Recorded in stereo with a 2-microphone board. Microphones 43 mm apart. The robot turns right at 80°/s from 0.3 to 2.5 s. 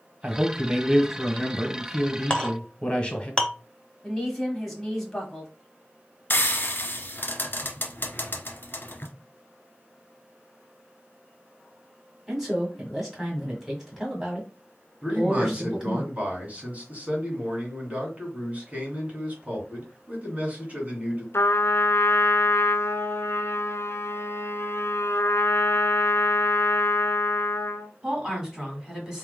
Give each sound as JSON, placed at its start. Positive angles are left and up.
{"t": 0.2, "sound": "a man speaking", "side_deg": -25, "distance_m": 1.0}
{"t": 2.3, "sound": "a clink", "side_deg": 20, "distance_m": 0.6}
{"t": 4.0, "sound": "a woman speaking", "side_deg": 5, "distance_m": 1.0}
{"t": 6.3, "sound": "frying", "side_deg": 50, "distance_m": 1.0}
{"t": 12.3, "sound": "a man speaking", "side_deg": -10, "distance_m": 1.7}
{"t": 15.0, "sound": "a man speaking", "side_deg": -35, "distance_m": 2.0}
{"t": 21.3, "sound": "a trumpet", "side_deg": 75, "distance_m": 0.5}
{"t": 28.0, "sound": "a woman speaking", "side_deg": -15, "distance_m": 1.8}